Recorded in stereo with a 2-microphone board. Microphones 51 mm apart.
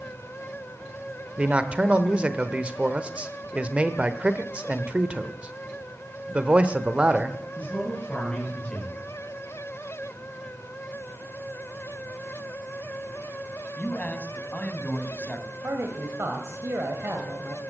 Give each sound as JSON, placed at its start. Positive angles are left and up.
{"t": 1.4, "sound": "a man speaking", "side_deg": -20, "distance_m": 0.9}
{"t": 7.6, "sound": "a man speaking", "side_deg": 30, "distance_m": 6.5}
{"t": 13.8, "sound": "a man speaking", "side_deg": 30, "distance_m": 2.0}
{"t": 15.6, "sound": "a man speaking", "side_deg": -50, "distance_m": 1.7}